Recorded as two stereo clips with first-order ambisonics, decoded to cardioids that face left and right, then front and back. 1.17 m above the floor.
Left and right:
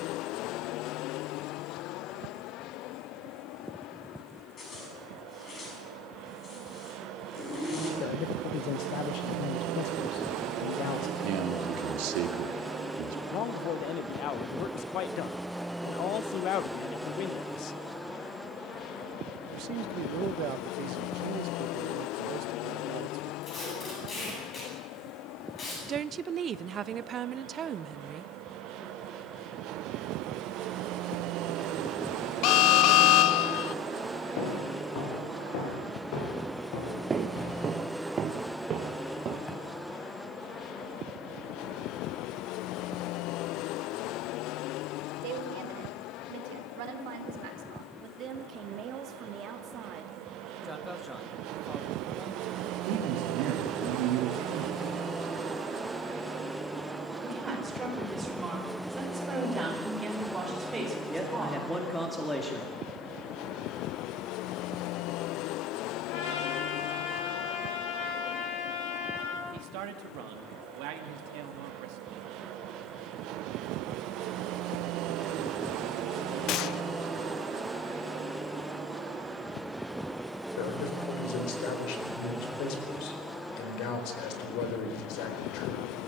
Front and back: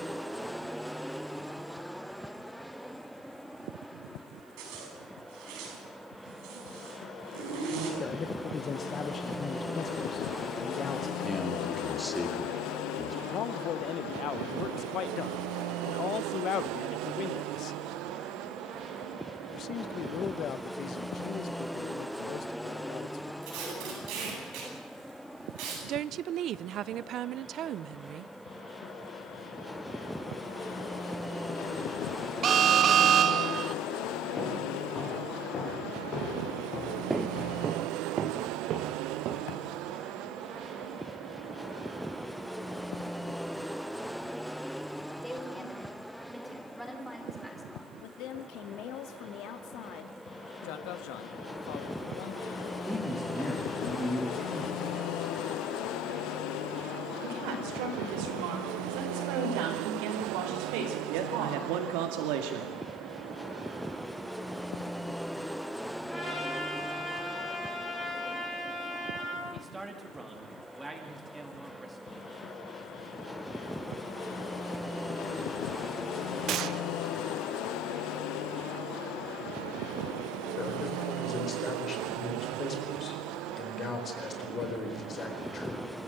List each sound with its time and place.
4.6 s a zipper: 155° left, 6 m
8.0 s a man speaking: 65° left, 1.1 m
11.2 s a man speaking: 85° right, 2 m
13.3 s a man speaking: 50° left, 0.7 m
19.5 s a man speaking: 55° right, 0.9 m
23.4 s tape being pulled: 150° left, 10 m
25.9 s a woman speaking: 145° right, 0.5 m
32.4 s an alarm: 120° left, 0.5 m
34.4 s footsteps: 75° left, 7 m; by 37.7 s 50° left, 7.5 m
37.1 s footsteps: 120° right, 1.2 m; by 39.4 s 150° right, 2.0 m
39.5 s a thud: 10° left, 2.5 m
45.2 s a woman speaking: 90° right, 3.5 m
48.0 s a woman speaking: 35° right, 2.5 m
50.6 s a man speaking: 5° left, 1.6 m
52.9 s a man speaking: 90° right, 2 m
57.2 s a woman speaking: 175° right, 5 m
61.1 s a man speaking: straight behind, 2 m
66.1 s a trumpet: 90° left, 6 m
69.5 s a man speaking: 100° right, 2 m
76.5 s a gunshot: 130° left, 0.5 m
80.6 s a man speaking: 65° left, 4 m